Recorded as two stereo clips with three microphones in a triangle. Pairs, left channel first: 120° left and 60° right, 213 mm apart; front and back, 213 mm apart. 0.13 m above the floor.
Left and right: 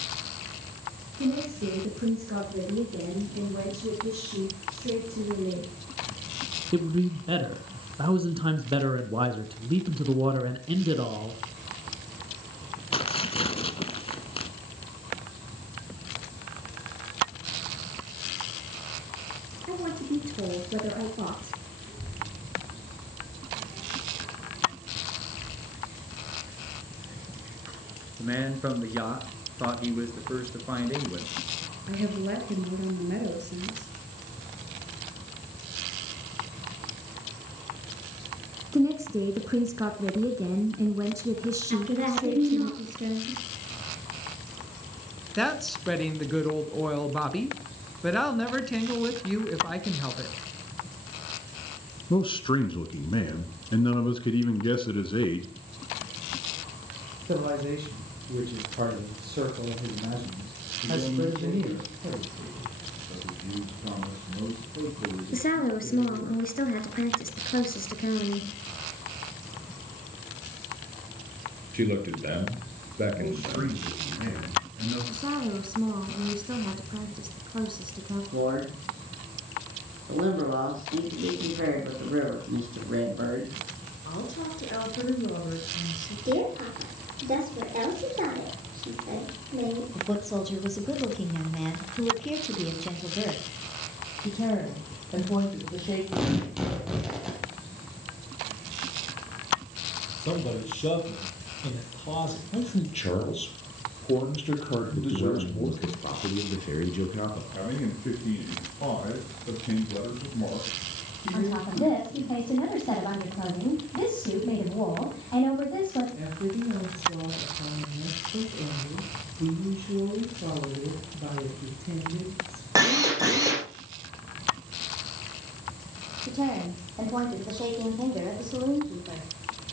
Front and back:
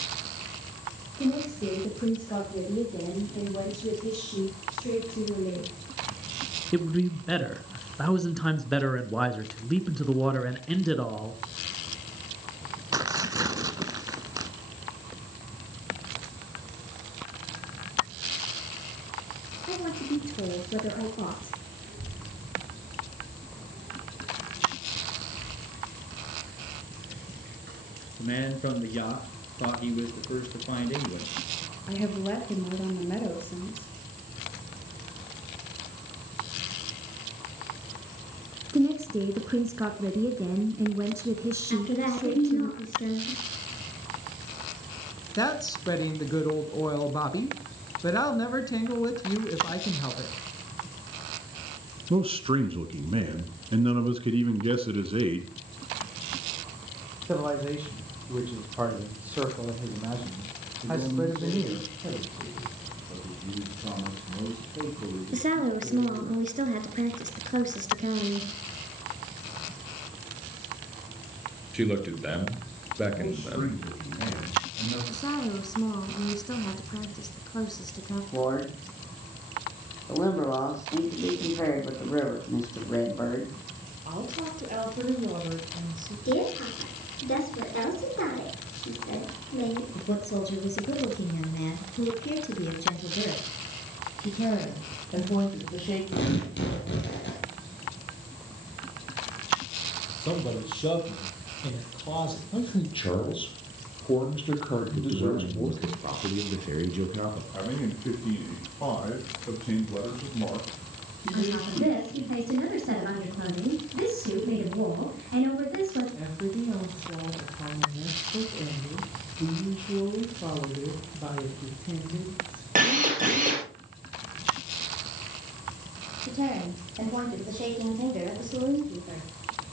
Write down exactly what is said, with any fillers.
The next day, the prince got ready again and went with his sheep straight to the lake. It would be better, a thousand times better and wiser, to leap into the water and end it all. I want to be told whether I ought. The man from the yacht thought he was the first to find England. I have led him out on the meadow since. The next day, the prince got ready again and went with his sheep straight to the stone. That's spreading the good old oil, Bobby, but I'll never tangle with you if I can help it. Most strange-looking man, and none of us could even guess at his age. Civilization, which is part of the circle of his imaginings, has spread a veneer of hesitated, but the Jews promised most faithfully. The salary was small, and we still had to practice the closest economy. She looked at them, beckoned them. Strange-looking man, and the salary was small, and we still had to practice the closest economy. Lord, the Limberlost need to be compared with the river, Mister Redbird. I'll talk to Alfred and Robert and see. Dear Papa, that's where Elsie got it, she said, late. The foot soldier was a good-looking young man who appeared to be of gentle birth. She turned and pointed to the shaking. Somebody shoved me in a closet. I think, Charles, poor Mister Carton deserves more. Was the property of the fairy Jocapa. Having in fifteen eighty-five obtained letters of marque. On top of this, he placed another set of underclothing, this suit made of wool, and over this was... Everything else saw upon the next book ended. He usually followed it by a pretended... She turned and pointed with a shaking finger at the saloon keeper.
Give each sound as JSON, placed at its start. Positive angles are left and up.
{"t": 1.2, "sound": "a woman speaking", "azimuth_deg": -75, "distance_m": 5.0}
{"t": 6.7, "sound": "a man speaking", "azimuth_deg": -85, "distance_m": 1.2}
{"t": 12.9, "sound": "tearing paper", "azimuth_deg": 125, "distance_m": 0.8}
{"t": 19.7, "sound": "a woman speaking", "azimuth_deg": -30, "distance_m": 1.7}
{"t": 21.8, "sound": "a child speaking", "azimuth_deg": -140, "distance_m": 6.0}
{"t": 28.2, "sound": "a man speaking", "azimuth_deg": 15, "distance_m": 1.8}
{"t": 31.9, "sound": "a woman speaking", "azimuth_deg": -80, "distance_m": 3.0}
{"t": 38.7, "sound": "a woman speaking", "azimuth_deg": -120, "distance_m": 1.3}
{"t": 41.7, "sound": "a woman speaking", "azimuth_deg": -25, "distance_m": 1.7}
{"t": 45.4, "sound": "a woman speaking", "azimuth_deg": 30, "distance_m": 1.2}
{"t": 52.1, "sound": "a man speaking", "azimuth_deg": 155, "distance_m": 1.2}
{"t": 57.3, "sound": "a man speaking", "azimuth_deg": -100, "distance_m": 3.5}
{"t": 60.8, "sound": "a man speaking", "azimuth_deg": -110, "distance_m": 4.0}
{"t": 65.3, "sound": "a woman speaking", "azimuth_deg": 145, "distance_m": 2.0}
{"t": 71.7, "sound": "a man speaking", "azimuth_deg": -95, "distance_m": 2.5}
{"t": 73.2, "sound": "a man speaking", "azimuth_deg": -55, "distance_m": 7.5}
{"t": 75.1, "sound": "a woman speaking", "azimuth_deg": -40, "distance_m": 1.5}
{"t": 78.3, "sound": "a man speaking", "azimuth_deg": -75, "distance_m": 4.0}
{"t": 84.0, "sound": "a woman speaking", "azimuth_deg": 135, "distance_m": 3.0}
{"t": 86.2, "sound": "a woman speaking", "azimuth_deg": -10, "distance_m": 7.0}
{"t": 89.9, "sound": "a woman speaking", "azimuth_deg": 30, "distance_m": 3.0}
{"t": 94.2, "sound": "a woman speaking", "azimuth_deg": 50, "distance_m": 4.0}
{"t": 96.1, "sound": "tearing paper", "azimuth_deg": 25, "distance_m": 3.5}
{"t": 100.2, "sound": "a man speaking", "azimuth_deg": 65, "distance_m": 4.5}
{"t": 102.5, "sound": "a man speaking", "azimuth_deg": 65, "distance_m": 3.0}
{"t": 105.0, "sound": "a man speaking", "azimuth_deg": 150, "distance_m": 1.8}
{"t": 107.5, "sound": "a man speaking", "azimuth_deg": 70, "distance_m": 5.5}
{"t": 111.3, "sound": "a woman speaking", "azimuth_deg": -175, "distance_m": 7.0}
{"t": 116.2, "sound": "a woman speaking", "azimuth_deg": -95, "distance_m": 3.5}
{"t": 122.8, "sound": "a drill", "azimuth_deg": -135, "distance_m": 3.5}
{"t": 126.2, "sound": "a woman speaking", "azimuth_deg": -130, "distance_m": 6.0}